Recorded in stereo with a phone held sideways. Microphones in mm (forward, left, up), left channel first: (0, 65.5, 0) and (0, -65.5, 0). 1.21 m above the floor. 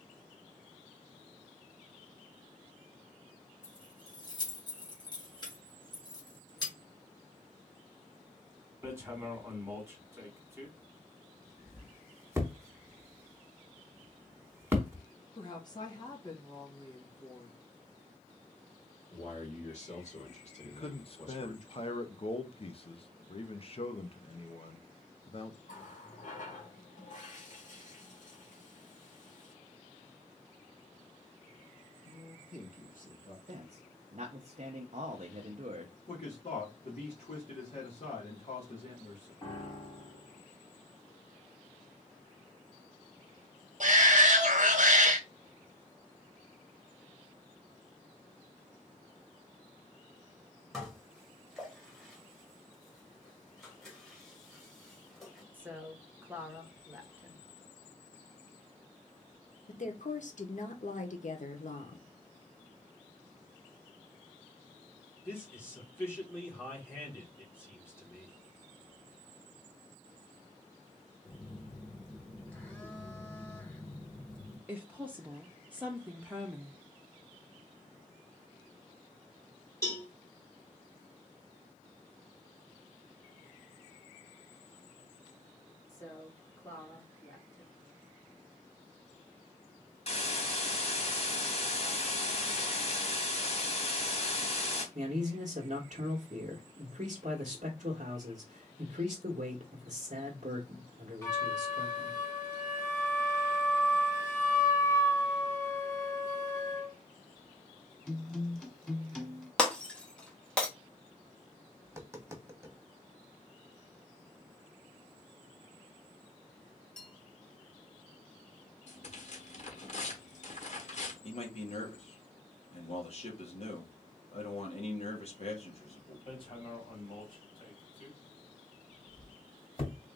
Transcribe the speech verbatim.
Sledgehammer on mulch, take two. Perhaps I have been wrongly informed. Why are you yourself so interested in couldn't spend pirate gold pieces or even show them to anyone without... Thank you, Silver. Thanks. Notwithstanding all they had endured. Quick as thought, the beast twisted his head aside and tossed his antlers. So Clara left him. But their course did not lie together long. This is sufficiently high-handed, it seems to me. If possible, something permanent. So Clara left him. The uneasiness of nocturnal fear, increased by the spectral houses, increased the weight of the sad burden under which he was struggling. He might be nervous, and while the ship is new, I don't want any nervous passengers aboard. Sledgehammer on mulch, take two.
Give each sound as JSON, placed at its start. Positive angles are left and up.
{"t": 3.6, "sound": "keys jangling", "side_deg": 30, "distance_m": 1.2}
{"t": 8.8, "sound": "hammering", "side_deg": -15, "distance_m": 1.1}
{"t": 15.3, "sound": "a woman speaking", "side_deg": 30, "distance_m": 1.3}
{"t": 19.1, "sound": "a man speaking", "side_deg": 55, "distance_m": 1.8}
{"t": 20.6, "sound": "a man speaking", "side_deg": 45, "distance_m": 0.7}
{"t": 25.7, "sound": "a running tap", "side_deg": 60, "distance_m": 1.6}
{"t": 32.0, "sound": "a man speaking", "side_deg": 70, "distance_m": 2.0}
{"t": 33.5, "sound": "a man speaking", "side_deg": -55, "distance_m": 0.6}
{"t": 36.1, "sound": "a man speaking", "side_deg": 50, "distance_m": 1.7}
{"t": 39.4, "sound": "a piano", "side_deg": 35, "distance_m": 1.6}
{"t": 43.8, "sound": "a shout", "side_deg": -60, "distance_m": 1.2}
{"t": 50.7, "sound": "dishes clattering", "side_deg": 0, "distance_m": 1.5}
{"t": 55.5, "sound": "a woman speaking", "side_deg": -15, "distance_m": 1.1}
{"t": 59.7, "sound": "a woman speaking", "side_deg": 65, "distance_m": 0.9}
{"t": 65.2, "sound": "a man speaking", "side_deg": 15, "distance_m": 1.6}
{"t": 71.2, "sound": "a phone buzzing", "side_deg": 10, "distance_m": 1.4}
{"t": 74.7, "sound": "a woman speaking", "side_deg": -10, "distance_m": 0.6}
{"t": 79.8, "sound": "a cowbell", "side_deg": 20, "distance_m": 2.5}
{"t": 85.9, "sound": "a woman speaking", "side_deg": 20, "distance_m": 2.0}
{"t": 90.1, "sound": "a hiss", "side_deg": 45, "distance_m": 1.2}
{"t": 95.0, "sound": "a man speaking", "side_deg": -65, "distance_m": 1.0}
{"t": 101.2, "sound": "a flute", "side_deg": 20, "distance_m": 2.5}
{"t": 108.1, "sound": "a guitar", "side_deg": 5, "distance_m": 1.3}
{"t": 109.6, "sound": "breaking glass", "side_deg": 5, "distance_m": 1.0}
{"t": 111.8, "sound": "tapping", "side_deg": -20, "distance_m": 0.8}
{"t": 117.0, "sound": "a bell", "side_deg": 5, "distance_m": 0.8}
{"t": 118.9, "sound": "tearing paper", "side_deg": 55, "distance_m": 1.3}
{"t": 121.2, "sound": "a man speaking", "side_deg": 50, "distance_m": 1.3}
{"t": 126.3, "sound": "hammering", "side_deg": 40, "distance_m": 2.5}